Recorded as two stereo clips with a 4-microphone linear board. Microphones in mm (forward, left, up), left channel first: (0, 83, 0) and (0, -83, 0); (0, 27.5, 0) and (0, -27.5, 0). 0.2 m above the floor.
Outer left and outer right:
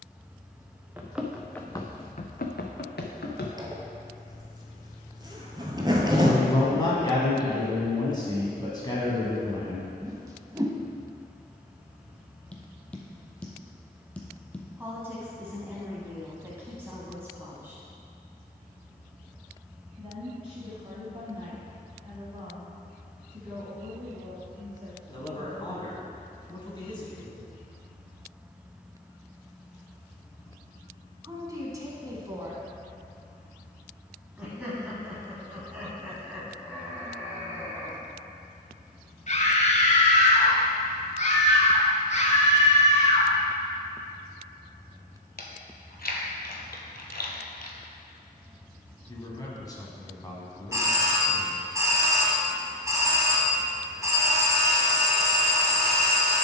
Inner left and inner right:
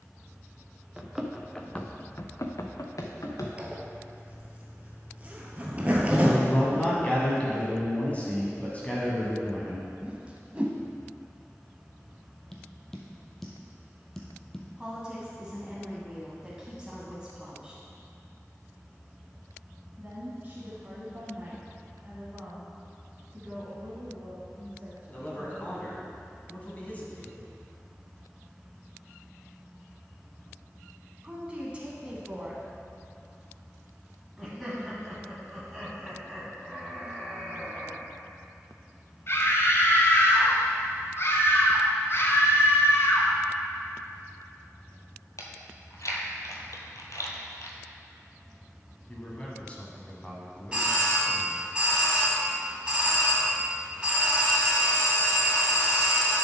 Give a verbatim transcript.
Well, not gathering together in one seed, but scattered over the land. Politics is an emery wheel that keeps our wits polished. Then she departed by night at a run to go over the world in search of... The lover conquered. What will be his fate? Whom do you take me for? He remembered something about his late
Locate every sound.
1.0 s running footsteps: 10° right (ahead or behind), 1.2 m; by 3.5 s 75° left (ahead or behind), 1.4 m
3.6 s a zipper: 25° right (ahead or behind), 1.0 m
6.2 s a man speaking: 25° left (ahead or behind), 1.6 m
10.0 s a whoosh: 20° right (ahead or behind), 0.7 m
12.5 s tapping: 10° left (ahead or behind), 0.9 m
14.8 s a woman speaking: 15° right (ahead or behind), 1.2 m
20.0 s a woman speaking: 35° right (ahead or behind), 1.3 m
25.1 s a man speaking: 30° left (ahead or behind), 1.7 m
31.2 s a woman speaking: 20° right (ahead or behind), 1.3 m
34.4 s laughter: 5° right (ahead or behind), 1.3 m
39.3 s a scream: 50° left (ahead or behind), 1.4 m
45.4 s chewing: 70° left (ahead or behind), 0.9 m
49.1 s a man speaking: 25° left (ahead or behind), 1.4 m
50.7 s a doorbell: 20° right (ahead or behind), 1.5 m